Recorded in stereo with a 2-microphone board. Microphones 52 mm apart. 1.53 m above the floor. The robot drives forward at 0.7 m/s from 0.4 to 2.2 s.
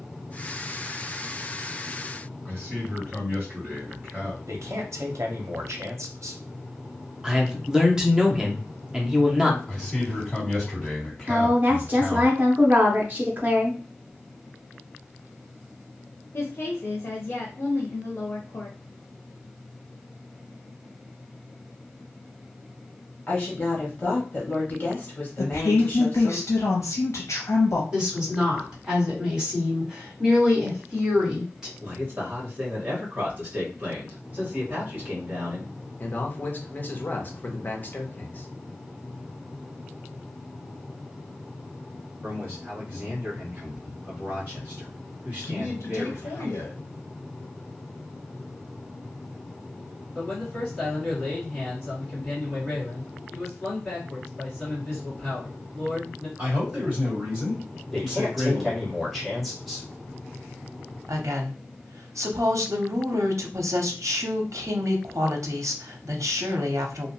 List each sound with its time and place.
2.5 s a man speaking: 40° right (ahead or behind), 1.8 m
4.5 s a man speaking: 65° right (ahead or behind), 0.6 m
7.2 s a man speaking: 10° right (ahead or behind), 0.7 m
9.7 s a man speaking: centre (ahead or behind), 1.9 m
11.3 s a woman speaking: 30° right (ahead or behind), 0.6 m
16.3 s a woman speaking: 50° left (ahead or behind), 0.6 m
23.3 s a woman speaking: 30° left (ahead or behind), 1.3 m
25.4 s a woman speaking: 70° left (ahead or behind), 0.6 m
27.9 s a woman speaking: 15° right (ahead or behind), 1.5 m
31.8 s a man speaking: 30° right (ahead or behind), 1.3 m
36.0 s a man speaking: 40° left (ahead or behind), 0.7 m
42.2 s a man speaking: 35° right (ahead or behind), 1.4 m
45.4 s a man speaking: 60° left (ahead or behind), 1.1 m
50.1 s a man speaking: 10° right (ahead or behind), 1.6 m
56.4 s a man speaking: 20° right (ahead or behind), 1.7 m
57.9 s a man speaking: 5° left (ahead or behind), 1.1 m
61.1 s a woman speaking: 85° right, 0.5 m